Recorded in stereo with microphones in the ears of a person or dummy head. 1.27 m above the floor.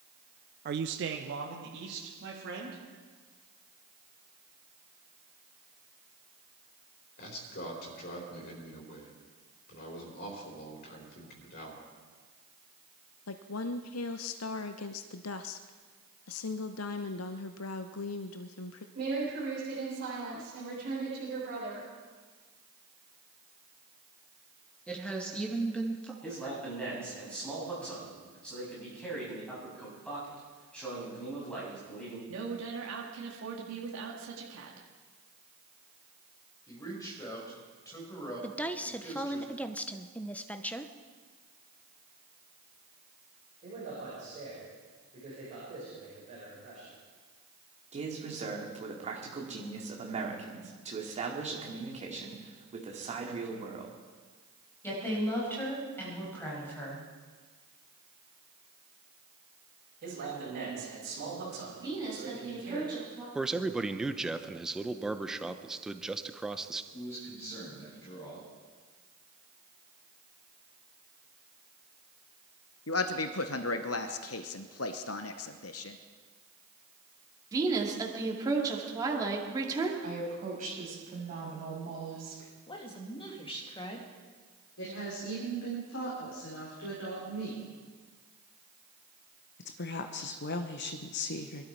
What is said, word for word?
Are you staying long in the East, my friend? Asked God to drive my enemy away, but I was an awful long time thinking it out. Like one pale star against the dusk, a single diamond on her brow gleamed with imprint. Mary perused it in silence and returned it to her brother. It has even been thought. His lamp and nets had small hooks on them, so they could be carried in the upper coat pocket, showing a gleam of light with leading. No diner out can afford to be without such a cat. He reached out, took her up. The dice had fallen her. against him in this venture. They went up by the stair, because they thought this would make a better impression. Giz reserved for the practical genius of Americans to establish a communication with the sidereal world. Yet they loved her and were proud of her. His lamp and nets had small hooks on them. Venus had been carried. Of course, everybody knew Jeff and his little barber shop that stood just across the street. Who was concerned, after all? You ought to be put under a glass case and placed on exhibition. Venus, at the approach of twilight, returned. I approached this phenomenal mollusk. What is the matter? She cried. It has even been thoughtless enough to adopt me. It's perhaps as well he shouldn't see her.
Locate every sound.
0.7 s a man speaking: 40° right (ahead or behind), 0.6 m; by 2.8 s 65° right (ahead or behind), 3.5 m
7.2 s a man speaking: 55° left (ahead or behind), 4 m
13.3 s a woman speaking: 90° left, 0.7 m
18.9 s a woman speaking: 50° right (ahead or behind), 4 m
24.9 s a woman speaking: 5° left (ahead or behind), 2 m
26.2 s a man speaking: 10° left (ahead or behind), 8 m
32.3 s a woman speaking: 75° right (ahead or behind), 2 m
36.7 s a man speaking: 20° left (ahead or behind), 5 m
38.4 s a woman speaking: 5° left (ahead or behind), 0.8 m
43.6 s a man speaking: 35° right (ahead or behind), 5.5 m
47.9 s a man speaking: 35° right (ahead or behind), 2.5 m
54.8 s a woman speaking: 15° left (ahead or behind), 6.5 m
60.0 s a man speaking: 50° right (ahead or behind), 8 m
61.8 s a woman speaking: 20° right (ahead or behind), 8 m
63.4 s a man speaking: 5° right (ahead or behind), 0.9 m
66.9 s a man speaking: 15° left (ahead or behind), 8 m
72.9 s a man speaking: 70° left (ahead or behind), 1.0 m
77.5 s a woman speaking: 20° right (ahead or behind), 2.5 m
80.0 s a woman speaking: 40° right (ahead or behind), 6.5 m
82.7 s a woman speaking: 30° left (ahead or behind), 2 m
84.8 s a woman speaking: 80° left, 4 m
89.6 s a woman speaking: 55° left (ahead or behind), 1.0 m